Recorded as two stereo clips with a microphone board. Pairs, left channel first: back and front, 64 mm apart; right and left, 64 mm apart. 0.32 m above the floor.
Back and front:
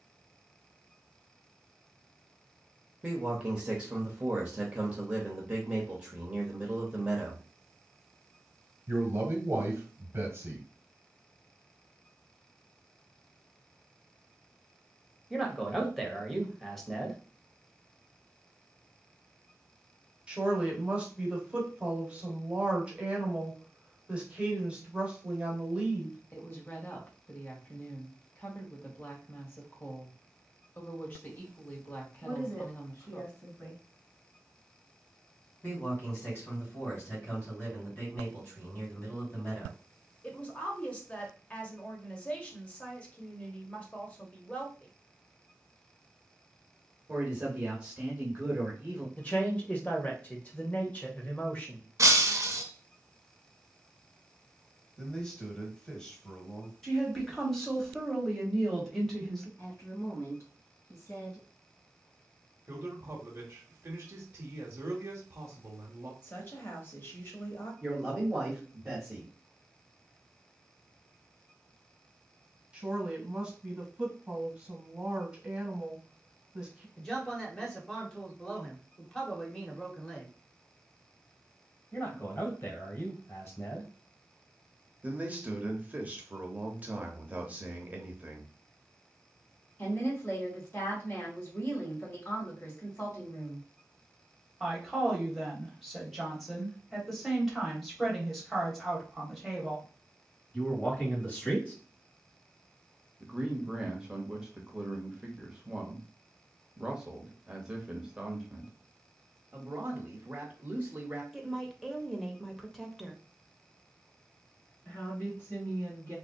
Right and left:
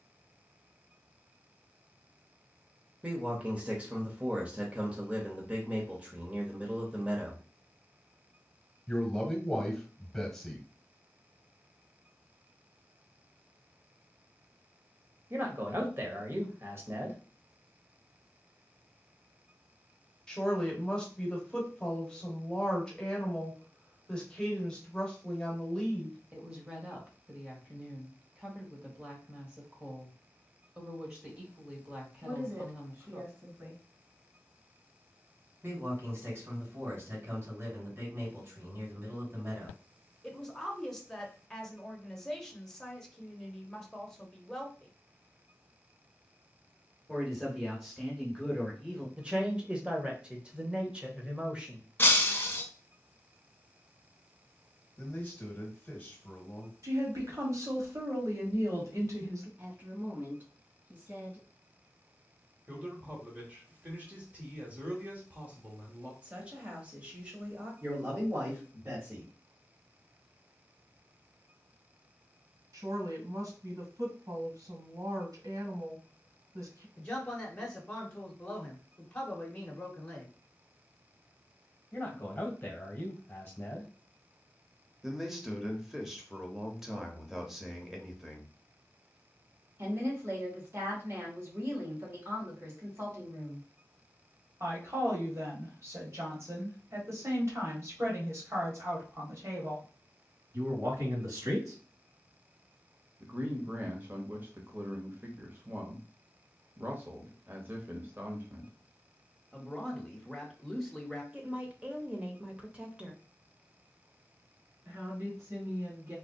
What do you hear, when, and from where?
3.0 s a man speaking: 45° left, 0.9 m
8.9 s a man speaking: 10° right, 1.6 m
15.3 s a man speaking: 95° left, 1.1 m
20.3 s a woman speaking: 35° right, 1.4 m
26.3 s a woman speaking: 150° left, 1.4 m
32.2 s a woman speaking: 135° left, 2 m
35.6 s a man speaking: 135° left, 2.5 m
40.2 s a woman speaking: 160° right, 0.9 m
47.1 s a man speaking: straight ahead, 1.2 m
49.2 s a man speaking: 150° left, 1.0 m
52.0 s breaking glass: 35° right, 0.7 m
55.0 s a man speaking: 120° right, 1.4 m
56.8 s a woman speaking: 95° left, 1.5 m
59.6 s a woman speaking: 150° left, 2.5 m
62.7 s a man speaking: 35° left, 1.1 m
66.2 s a woman speaking: 155° left, 1.4 m
67.8 s a man speaking: 80° left, 1.5 m
72.7 s a woman speaking: 80° left, 1.9 m
77.0 s a man speaking: 130° right, 1.0 m
81.9 s a man speaking: 145° right, 1.6 m
85.0 s a man speaking: 10° left, 0.9 m
89.8 s a woman speaking: 130° left, 2 m
94.6 s a woman speaking: 95° left, 1.7 m
100.5 s a man speaking: 115° left, 2.5 m
103.2 s a man speaking: 70° left, 0.9 m
109.5 s a man speaking: 10° right, 0.9 m
111.3 s a woman speaking: 90° left, 0.8 m
114.8 s a woman speaking: 140° left, 2.0 m